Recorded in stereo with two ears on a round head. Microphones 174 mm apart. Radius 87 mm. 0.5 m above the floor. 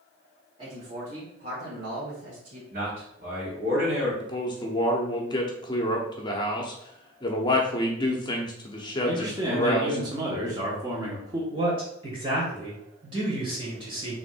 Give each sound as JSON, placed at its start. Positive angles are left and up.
{"t": 0.6, "sound": "a man speaking", "side_deg": -30, "distance_m": 1.9}
{"t": 2.7, "sound": "a man speaking", "side_deg": -60, "distance_m": 2.5}
{"t": 4.2, "sound": "a man speaking", "side_deg": 25, "distance_m": 0.8}
{"t": 9.0, "sound": "a man speaking", "side_deg": -20, "distance_m": 1.1}
{"t": 11.5, "sound": "a man speaking", "side_deg": -25, "distance_m": 2.0}